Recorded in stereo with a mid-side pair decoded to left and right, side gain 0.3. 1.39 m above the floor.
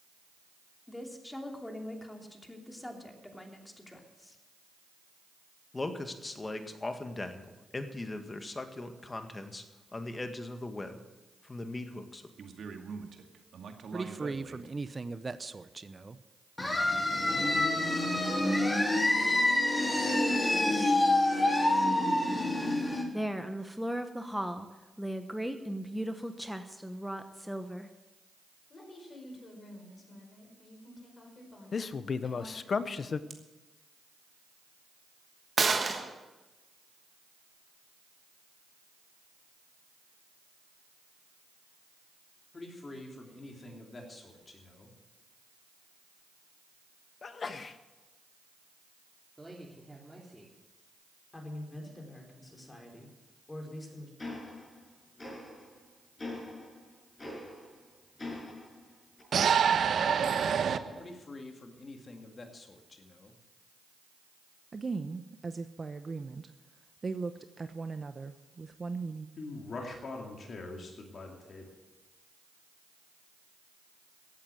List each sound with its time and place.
0.9 s a woman speaking: 20° left, 3 m
5.7 s a man speaking: 35° left, 1.9 m
12.4 s a man speaking: 65° right, 2 m
13.9 s a man speaking: 30° right, 0.8 m
16.6 s a siren: 35° left, 3 m
23.1 s a woman speaking: 5° left, 1.1 m
28.7 s a woman speaking: 50° left, 5 m
31.7 s a man speaking: 60° left, 0.9 m
33.3 s a pop: 40° right, 2 m
35.6 s a gunshot: 40° right, 1.6 m
42.5 s a man speaking: 45° left, 3.5 m
47.2 s a sneeze: 55° left, 1.2 m
49.4 s a man speaking: 15° right, 3.5 m
51.3 s a woman speaking: 30° left, 5 m
54.2 s ticking: 40° left, 5.5 m
59.3 s a shout: 65° right, 1.0 m
61.0 s a man speaking: 50° left, 2 m
64.7 s a woman speaking: 35° right, 0.8 m
69.4 s a man speaking: 60° left, 2.5 m